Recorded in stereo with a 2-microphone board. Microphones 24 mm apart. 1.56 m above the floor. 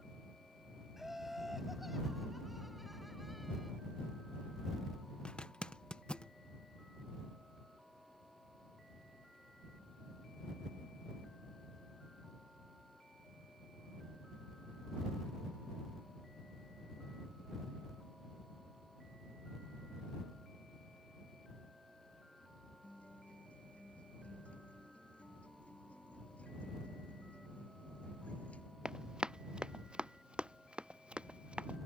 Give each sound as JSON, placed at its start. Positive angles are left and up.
{"t": 1.0, "sound": "laughter", "side_deg": -10}
{"t": 5.2, "sound": "a zipper", "side_deg": 45}
{"t": 22.8, "sound": "a guitar", "side_deg": 70}
{"t": 28.9, "sound": "running footsteps", "side_deg": -35}